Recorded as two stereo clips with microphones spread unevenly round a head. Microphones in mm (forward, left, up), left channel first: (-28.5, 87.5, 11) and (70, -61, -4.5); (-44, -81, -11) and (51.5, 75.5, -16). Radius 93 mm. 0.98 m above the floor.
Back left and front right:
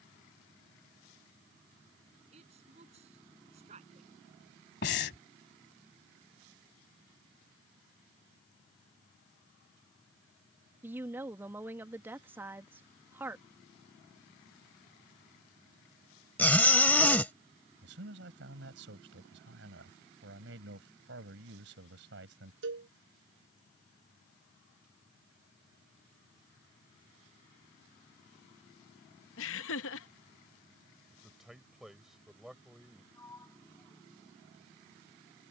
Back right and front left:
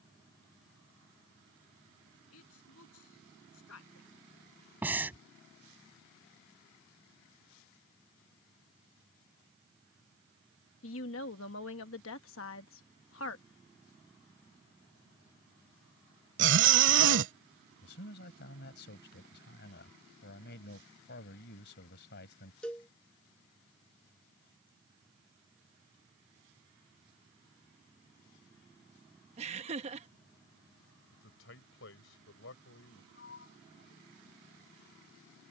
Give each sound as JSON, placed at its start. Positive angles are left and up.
{"t": 2.3, "sound": "a woman speaking", "azimuth_deg": -115}
{"t": 4.8, "sound": "breathing", "azimuth_deg": 140}
{"t": 10.8, "sound": "a woman speaking", "azimuth_deg": -135}
{"t": 16.4, "sound": "a zipper", "azimuth_deg": 45}
{"t": 17.8, "sound": "a man speaking", "azimuth_deg": -90}
{"t": 22.6, "sound": "a cowbell", "azimuth_deg": -35}
{"t": 29.4, "sound": "laughter", "azimuth_deg": 115}
{"t": 31.1, "sound": "a man speaking", "azimuth_deg": -145}
{"t": 33.1, "sound": "a sliding door", "azimuth_deg": -160}